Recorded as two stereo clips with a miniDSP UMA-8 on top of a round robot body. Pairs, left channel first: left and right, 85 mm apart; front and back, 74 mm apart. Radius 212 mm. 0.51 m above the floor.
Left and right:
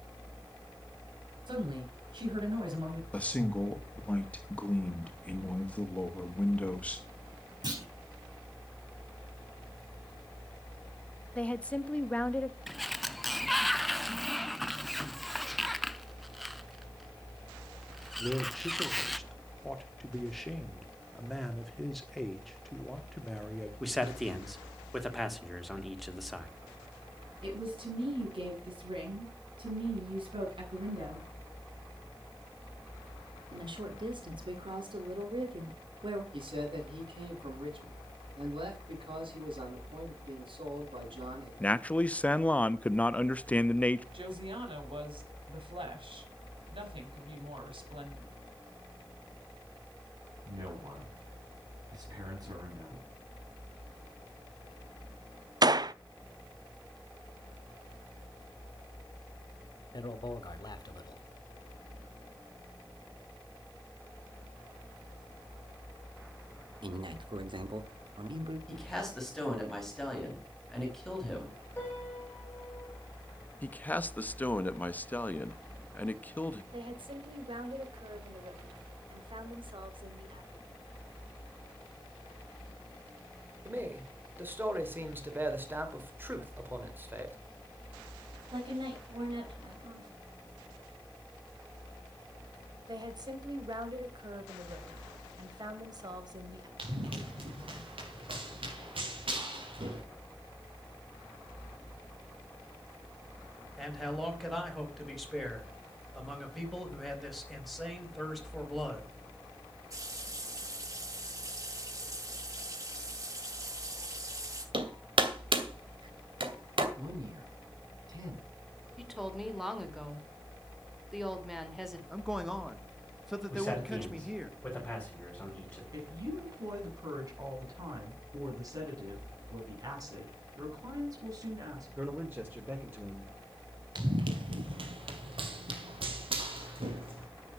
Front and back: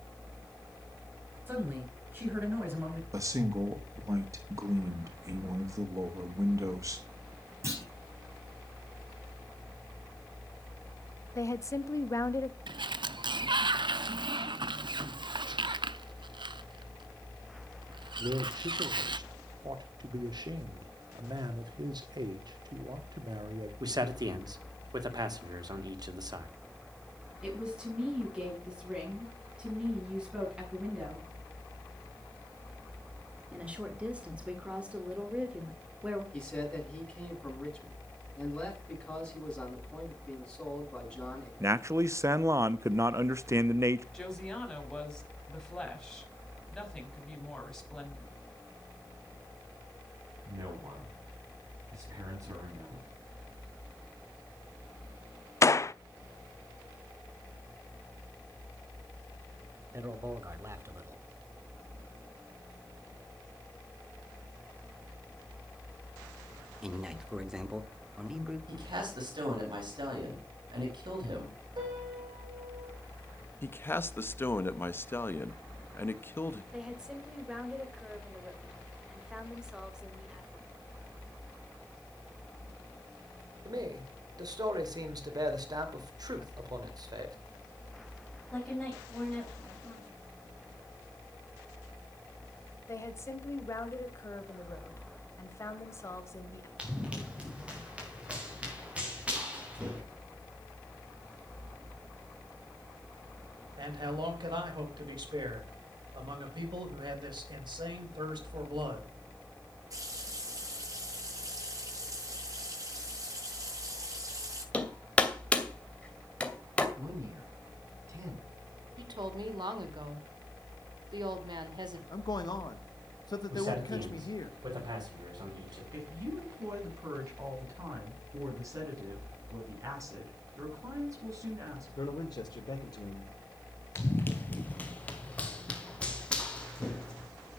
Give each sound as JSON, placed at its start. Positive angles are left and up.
{"t": 1.5, "sound": "a man speaking", "azimuth_deg": -120, "distance_m": 8.5}
{"t": 3.1, "sound": "a man speaking", "azimuth_deg": 160, "distance_m": 1.7}
{"t": 7.6, "sound": "a clunk", "azimuth_deg": -130, "distance_m": 9.0}
{"t": 11.3, "sound": "a woman speaking", "azimuth_deg": 20, "distance_m": 1.3}
{"t": 12.7, "sound": "a sliding door", "azimuth_deg": 180, "distance_m": 0.6}
{"t": 18.2, "sound": "a man speaking", "azimuth_deg": 175, "distance_m": 1.4}
{"t": 23.8, "sound": "a man speaking", "azimuth_deg": 180, "distance_m": 2.5}
{"t": 27.4, "sound": "a woman speaking", "azimuth_deg": -105, "distance_m": 7.5}
{"t": 33.5, "sound": "a woman speaking", "azimuth_deg": -110, "distance_m": 2.0}
{"t": 36.3, "sound": "a man speaking", "azimuth_deg": -80, "distance_m": 7.0}
{"t": 41.6, "sound": "a man speaking", "azimuth_deg": 155, "distance_m": 0.9}
{"t": 44.1, "sound": "a woman speaking", "azimuth_deg": -85, "distance_m": 5.0}
{"t": 50.5, "sound": "a man speaking", "azimuth_deg": -135, "distance_m": 5.5}
{"t": 55.6, "sound": "a gunshot", "azimuth_deg": -50, "distance_m": 0.7}
{"t": 59.9, "sound": "a man speaking", "azimuth_deg": 125, "distance_m": 1.8}
{"t": 66.8, "sound": "a man speaking", "azimuth_deg": -100, "distance_m": 2.0}
{"t": 68.7, "sound": "a man speaking", "azimuth_deg": 175, "distance_m": 5.0}
{"t": 71.8, "sound": "a piano", "azimuth_deg": 160, "distance_m": 6.0}
{"t": 73.6, "sound": "a man speaking", "azimuth_deg": 30, "distance_m": 1.1}
{"t": 76.7, "sound": "a woman speaking", "azimuth_deg": -100, "distance_m": 3.0}
{"t": 83.7, "sound": "a man speaking", "azimuth_deg": -155, "distance_m": 2.5}
{"t": 88.5, "sound": "a woman speaking", "azimuth_deg": -85, "distance_m": 5.5}
{"t": 92.9, "sound": "a woman speaking", "azimuth_deg": -55, "distance_m": 3.0}
{"t": 96.8, "sound": "running footsteps", "azimuth_deg": -105, "distance_m": 4.5}
{"t": 103.8, "sound": "a man speaking", "azimuth_deg": 180, "distance_m": 4.5}
{"t": 109.9, "sound": "a running tap", "azimuth_deg": -140, "distance_m": 9.5}
{"t": 114.7, "sound": "hammering", "azimuth_deg": -75, "distance_m": 2.5}
{"t": 117.0, "sound": "a man speaking", "azimuth_deg": -135, "distance_m": 6.5}
{"t": 119.0, "sound": "a woman speaking", "azimuth_deg": -175, "distance_m": 3.0}
{"t": 122.1, "sound": "a man speaking", "azimuth_deg": -5, "distance_m": 1.4}
{"t": 123.5, "sound": "a man speaking", "azimuth_deg": 165, "distance_m": 5.5}
{"t": 125.9, "sound": "a woman speaking", "azimuth_deg": -140, "distance_m": 7.5}
{"t": 132.0, "sound": "a man speaking", "azimuth_deg": -25, "distance_m": 2.0}
{"t": 133.9, "sound": "running footsteps", "azimuth_deg": -55, "distance_m": 0.6}